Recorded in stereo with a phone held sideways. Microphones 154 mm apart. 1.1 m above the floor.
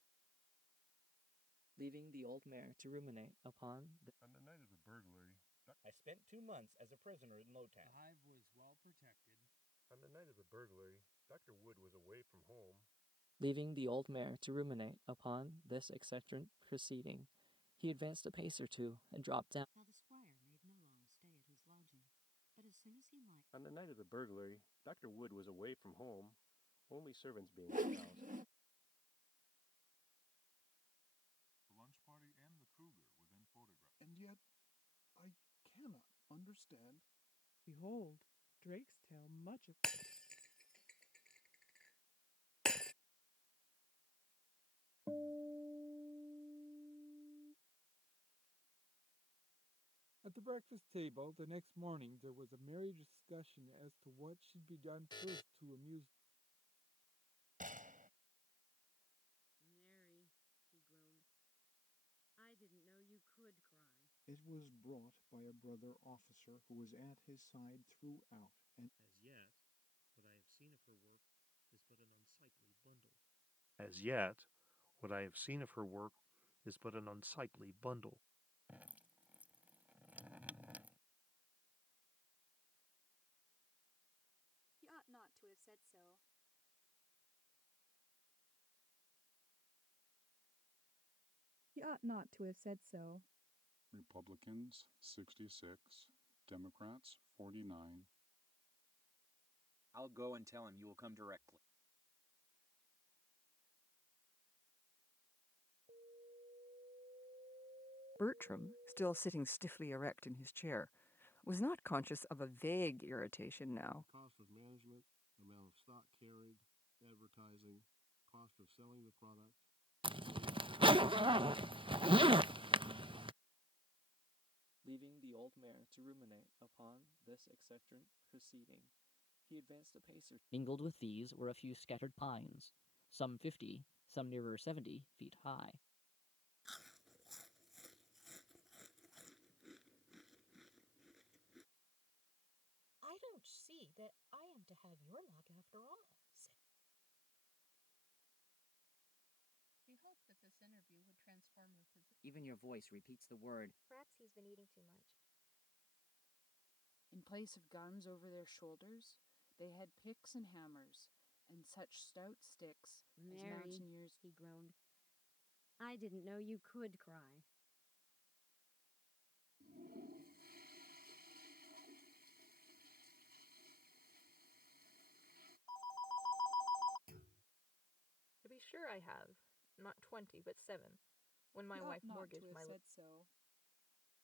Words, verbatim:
leaving the old mare to ruminate upon the... On the night of the burglary, I spent two months as a prisoner in Lowtown. The hive was well protected. On the night of the burglary, Doctor Wood was away from home. Leaving the old mare to ruminate upon this eccentric proceeding, he advanced a pace or two and dropped down. Now the squire made no long stay at his lodging, but as soon as he might... On the night of the burglary, Doctor Wood was away from home, only servants being in the house. The lunch party and the Kruger were then photographed. And yet, I cannot understand. Behold, Drake's tale much of... At the breakfast table the next morning there was a merry discussion as to what should be done first to amuse... Mary, he groaned, I didn't know you could cry. It was brought by a brother officer who was at his side throughout, and... As yet, what I have seen of her work is but an unsightly bundle. As yet, what I have seen of her work is but an unsightly bundle. He ought not to have said so. He ought not to have said so. Republicans, sixty-six. Democrats, forty-nine. I'll go and tell him you will come directly. Bertram, still sitting stiffly erect in his chair, was not conscious of a vague irritation now. Cost of management, amount of stock carried, advertising, cost of selling the product. Leaving the old mare to ruminate upon this eccentric proceeding, he advanced a pace or two. Mingled with these were a few scattered pines, some fifty, some nearer seventy feet high. I don't see that I am to have your log after all, said. We hoped that this interview would transform your position. Even your voice repeats the word. Perhaps he's been eating too much. In place of guns over their shoulders, they had picks and hammers, and such stout sticks Mary, as mountaineers... he groaned. I didn't know you could cry. To be sure I have. Not twenty, but seven. When my wife mortgaged my... Not to have said so.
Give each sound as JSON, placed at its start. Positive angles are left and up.
{"t": 1.8, "sound": "a man speaking", "side_deg": -80}
{"t": 4.2, "sound": "a man speaking", "side_deg": 5}
{"t": 5.8, "sound": "a man speaking", "side_deg": -55}
{"t": 7.8, "sound": "a man speaking", "side_deg": -80}
{"t": 9.9, "sound": "a man speaking", "side_deg": -20}
{"t": 13.4, "sound": "a man speaking", "side_deg": -30}
{"t": 19.8, "sound": "a woman speaking", "side_deg": -55}
{"t": 23.5, "sound": "a man speaking", "side_deg": 30}
{"t": 27.7, "sound": "a whoosh", "side_deg": -60}
{"t": 31.7, "sound": "a man speaking", "side_deg": -5}
{"t": 34.0, "sound": "a man speaking", "side_deg": 40}
{"t": 37.7, "sound": "a woman speaking", "side_deg": 60}
{"t": 39.8, "sound": "breaking glass", "side_deg": 5}
{"t": 45.1, "sound": "a guitar", "side_deg": -10}
{"t": 50.2, "sound": "a man speaking", "side_deg": -40}
{"t": 55.1, "sound": "a buzzer", "side_deg": 30}
{"t": 57.6, "sound": "a gunshot", "side_deg": -60}
{"t": 59.6, "sound": "a woman speaking", "side_deg": 10}
{"t": 64.3, "sound": "a man speaking", "side_deg": 55}
{"t": 69.0, "sound": "a man speaking", "side_deg": -65}
{"t": 73.8, "sound": "a man speaking", "side_deg": -10}
{"t": 78.7, "sound": "dripping", "side_deg": -10}
{"t": 84.8, "sound": "a woman speaking", "side_deg": 0}
{"t": 91.8, "sound": "a woman speaking", "side_deg": -65}
{"t": 93.9, "sound": "a man speaking", "side_deg": -35}
{"t": 99.9, "sound": "a man speaking", "side_deg": -20}
{"t": 105.9, "sound": "an alarm", "side_deg": -85}
{"t": 108.2, "sound": "a woman speaking", "side_deg": 15}
{"t": 114.0, "sound": "a man speaking", "side_deg": -40}
{"t": 120.0, "sound": "a zipper", "side_deg": -35}
{"t": 124.8, "sound": "a man speaking", "side_deg": -35}
{"t": 130.5, "sound": "a man speaking", "side_deg": 40}
{"t": 136.7, "sound": "chewing", "side_deg": 0}
{"t": 143.0, "sound": "a woman speaking", "side_deg": -45}
{"t": 149.9, "sound": "a woman speaking", "side_deg": -85}
{"t": 152.2, "sound": "a man speaking", "side_deg": 75}
{"t": 153.9, "sound": "a woman speaking", "side_deg": 0}
{"t": 157.1, "sound": "a woman speaking", "side_deg": 30}
{"t": 163.2, "sound": "a woman speaking", "side_deg": 0}
{"t": 169.6, "sound": "a toilet flushing", "side_deg": -85}
{"t": 175.7, "sound": "a phone ringing", "side_deg": 30}
{"t": 177.1, "sound": "a clunk", "side_deg": -80}
{"t": 178.4, "sound": "a woman speaking", "side_deg": 10}
{"t": 181.7, "sound": "a woman speaking", "side_deg": -40}